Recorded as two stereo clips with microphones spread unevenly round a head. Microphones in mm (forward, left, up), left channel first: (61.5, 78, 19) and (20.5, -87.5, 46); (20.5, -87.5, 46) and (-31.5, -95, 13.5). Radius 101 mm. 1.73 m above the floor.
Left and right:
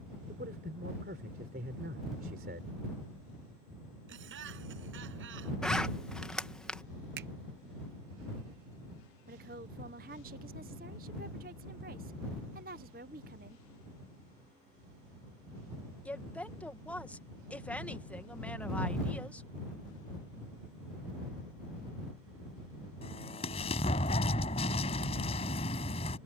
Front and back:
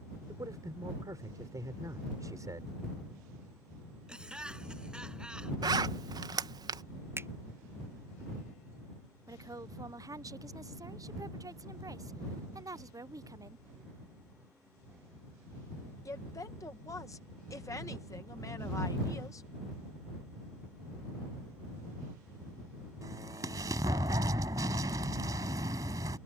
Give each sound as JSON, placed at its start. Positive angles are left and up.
{"t": 0.3, "sound": "a man speaking", "azimuth_deg": -150}
{"t": 4.1, "sound": "laughter", "azimuth_deg": -95}
{"t": 5.6, "sound": "a zipper", "azimuth_deg": 170}
{"t": 7.2, "sound": "a finger snap", "azimuth_deg": -115}
{"t": 9.3, "sound": "a woman speaking", "azimuth_deg": -145}
{"t": 16.1, "sound": "a woman speaking", "azimuth_deg": -5}
{"t": 23.0, "sound": "an explosion", "azimuth_deg": 140}